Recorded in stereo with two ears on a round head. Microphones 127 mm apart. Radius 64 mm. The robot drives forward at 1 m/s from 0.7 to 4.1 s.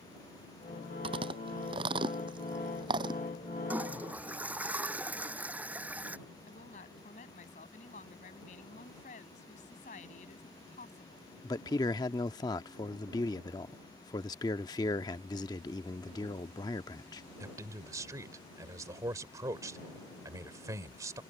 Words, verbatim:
But Peter had no thought for the beauty of it all, for the spirit of fear had visited even the dear old briar branch. Stepped into the street, and as the horse approached, I made a feint of stopping.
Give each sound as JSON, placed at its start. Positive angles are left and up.
{"t": 1.0, "sound": "chewing", "side_deg": -40}
{"t": 3.7, "sound": "a toilet flushing", "side_deg": -10}
{"t": 6.5, "sound": "a woman speaking", "side_deg": 55}
{"t": 11.4, "sound": "a man speaking", "side_deg": 30}
{"t": 17.4, "sound": "a man speaking", "side_deg": -25}